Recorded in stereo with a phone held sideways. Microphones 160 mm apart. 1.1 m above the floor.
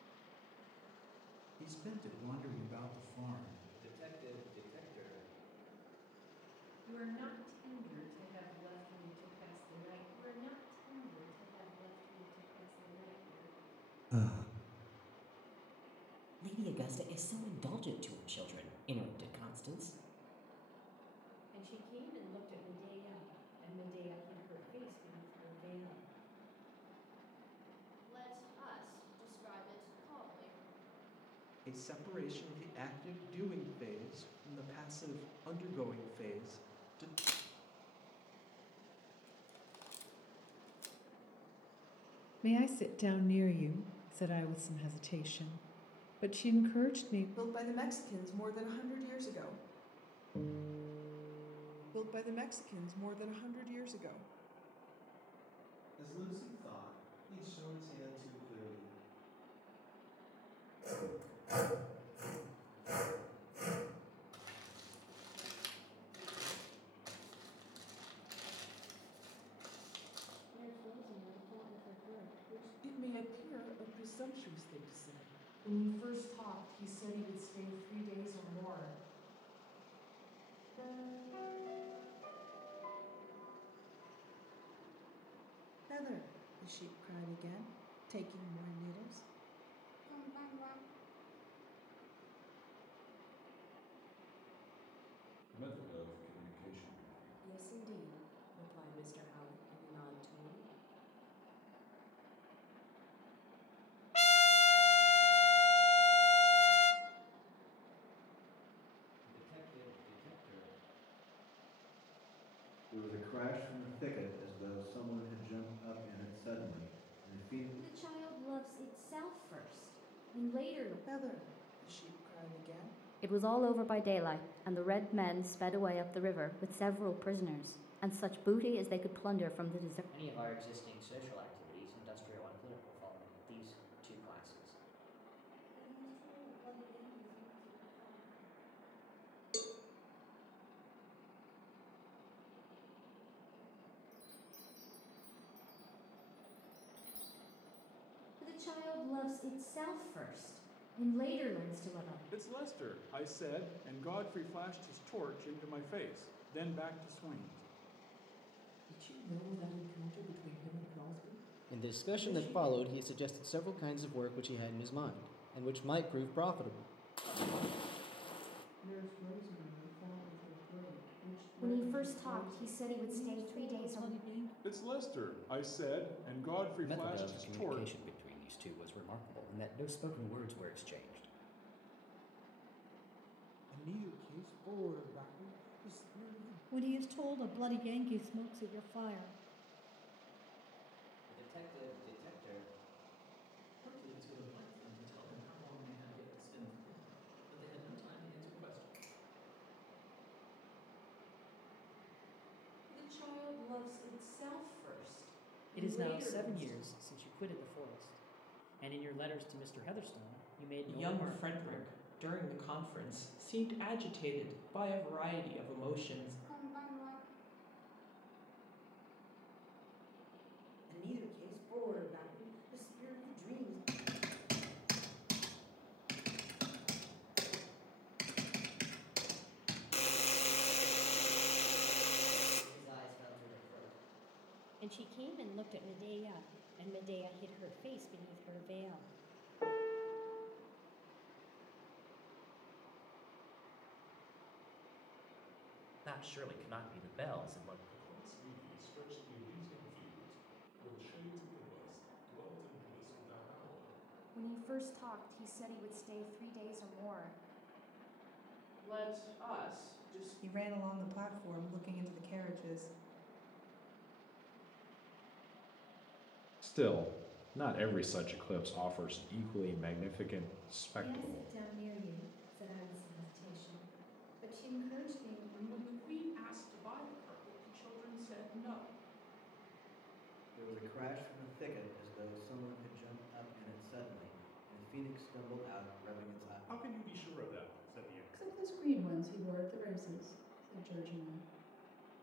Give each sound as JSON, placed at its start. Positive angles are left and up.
{"t": 1.6, "sound": "a man speaking", "side_deg": -80, "distance_m": 2.0}
{"t": 3.7, "sound": "a man speaking", "side_deg": -70, "distance_m": 3.5}
{"t": 6.9, "sound": "a woman speaking", "side_deg": -80, "distance_m": 3.0}
{"t": 10.1, "sound": "a woman speaking", "side_deg": 30, "distance_m": 4.5}
{"t": 14.1, "sound": "breathing", "side_deg": -15, "distance_m": 0.7}
{"t": 16.4, "sound": "a woman speaking", "side_deg": -40, "distance_m": 1.1}
{"t": 21.5, "sound": "a woman speaking", "side_deg": -75, "distance_m": 4.0}
{"t": 28.1, "sound": "a woman speaking", "side_deg": 0, "distance_m": 4.5}
{"t": 31.6, "sound": "a man speaking", "side_deg": 0, "distance_m": 1.4}
{"t": 37.2, "sound": "a camera shutter", "side_deg": 15, "distance_m": 0.6}
{"t": 42.4, "sound": "a woman speaking", "side_deg": 50, "distance_m": 0.5}
{"t": 47.4, "sound": "a woman speaking", "side_deg": 25, "distance_m": 1.3}
{"t": 50.4, "sound": "a guitar", "side_deg": 25, "distance_m": 1.1}
{"t": 51.9, "sound": "a woman speaking", "side_deg": -55, "distance_m": 0.5}
{"t": 56.0, "sound": "a man speaking", "side_deg": 40, "distance_m": 2.0}
{"t": 60.8, "sound": "sawing", "side_deg": -85, "distance_m": 3.5}
{"t": 64.3, "sound": "crumpling", "side_deg": -25, "distance_m": 1.3}
{"t": 70.5, "sound": "a woman speaking", "side_deg": -35, "distance_m": 1.4}
{"t": 72.8, "sound": "a woman speaking", "side_deg": 25, "distance_m": 1.1}
{"t": 75.6, "sound": "a woman speaking", "side_deg": 20, "distance_m": 4.0}
{"t": 80.8, "sound": "a piano", "side_deg": 55, "distance_m": 1.8}
{"t": 85.9, "sound": "a woman speaking", "side_deg": -80, "distance_m": 0.8}
{"t": 90.1, "sound": "a woman speaking", "side_deg": 60, "distance_m": 0.7}
{"t": 95.5, "sound": "a man speaking", "side_deg": 60, "distance_m": 1.6}
{"t": 97.4, "sound": "a woman speaking", "side_deg": 25, "distance_m": 1.7}
{"t": 104.1, "sound": "a trumpet", "side_deg": 45, "distance_m": 0.6}
{"t": 109.2, "sound": "a man speaking", "side_deg": -70, "distance_m": 2.5}
{"t": 112.9, "sound": "a man speaking", "side_deg": 80, "distance_m": 2.0}
{"t": 117.8, "sound": "a woman speaking", "side_deg": -5, "distance_m": 1.1}
{"t": 121.1, "sound": "a woman speaking", "side_deg": 0, "distance_m": 1.7}
{"t": 123.2, "sound": "a woman speaking", "side_deg": 10, "distance_m": 0.5}
{"t": 130.1, "sound": "a man speaking", "side_deg": 35, "distance_m": 1.9}
{"t": 135.7, "sound": "a woman speaking", "side_deg": 35, "distance_m": 4.0}
{"t": 139.5, "sound": "a cowbell", "side_deg": 60, "distance_m": 0.7}
{"t": 144.1, "sound": "a chime", "side_deg": -45, "distance_m": 1.4}
{"t": 148.4, "sound": "a woman speaking", "side_deg": 20, "distance_m": 1.0}
{"t": 152.3, "sound": "a man speaking", "side_deg": 15, "distance_m": 0.9}
{"t": 158.9, "sound": "a woman speaking", "side_deg": 65, "distance_m": 2.5}
{"t": 161.7, "sound": "a man speaking", "side_deg": 30, "distance_m": 0.6}
{"t": 167.2, "sound": "a splash", "side_deg": 30, "distance_m": 0.5}
{"t": 168.8, "sound": "a woman speaking", "side_deg": 85, "distance_m": 1.4}
{"t": 171.6, "sound": "a woman speaking", "side_deg": -15, "distance_m": 1.5}
{"t": 173.1, "sound": "a woman speaking", "side_deg": 35, "distance_m": 0.5}
{"t": 174.6, "sound": "a man speaking", "side_deg": 25, "distance_m": 1.0}
{"t": 176.8, "sound": "a man speaking", "side_deg": 50, "distance_m": 0.8}
{"t": 183.7, "sound": "a man speaking", "side_deg": -40, "distance_m": 0.6}
{"t": 186.7, "sound": "a woman speaking", "side_deg": -45, "distance_m": 0.7}
{"t": 191.3, "sound": "a man speaking", "side_deg": -40, "distance_m": 3.5}
{"t": 193.8, "sound": "a man speaking", "side_deg": -60, "distance_m": 3.5}
{"t": 198.9, "sound": "a finger snap", "side_deg": -60, "distance_m": 3.0}
{"t": 202.9, "sound": "a woman speaking", "side_deg": -45, "distance_m": 4.0}
{"t": 205.8, "sound": "a man speaking", "side_deg": 55, "distance_m": 0.8}
{"t": 210.9, "sound": "a woman speaking", "side_deg": 35, "distance_m": 1.5}
{"t": 216.4, "sound": "a woman speaking", "side_deg": 0, "distance_m": 3.0}
{"t": 220.9, "sound": "a man speaking", "side_deg": -80, "distance_m": 2.5}
{"t": 223.9, "sound": "typing on a keyboard", "side_deg": -65, "distance_m": 1.0}
{"t": 229.9, "sound": "a buzzer", "side_deg": 40, "distance_m": 0.5}
{"t": 232.7, "sound": "a man speaking", "side_deg": 65, "distance_m": 4.5}
{"t": 234.8, "sound": "a woman speaking", "side_deg": -40, "distance_m": 0.8}
{"t": 239.6, "sound": "a piano", "side_deg": 20, "distance_m": 0.7}
{"t": 246.1, "sound": "a man speaking", "side_deg": -5, "distance_m": 1.2}
{"t": 247.9, "sound": "a man speaking", "side_deg": 45, "distance_m": 4.5}
{"t": 254.3, "sound": "a woman speaking", "side_deg": -15, "distance_m": 0.9}
{"t": 258.8, "sound": "a woman speaking", "side_deg": -5, "distance_m": 2.5}
{"t": 260.4, "sound": "a woman speaking", "side_deg": -55, "distance_m": 1.1}
{"t": 266.6, "sound": "a man speaking", "side_deg": 10, "distance_m": 0.6}
{"t": 271.0, "sound": "a woman speaking", "side_deg": -70, "distance_m": 3.5}
{"t": 275.6, "sound": "a woman speaking", "side_deg": -5, "distance_m": 3.5}
{"t": 280.6, "sound": "a man speaking", "side_deg": -65, "distance_m": 1.8}
{"t": 286.7, "sound": "a man speaking", "side_deg": 15, "distance_m": 1.5}
{"t": 288.3, "sound": "a woman speaking", "side_deg": -70, "distance_m": 2.5}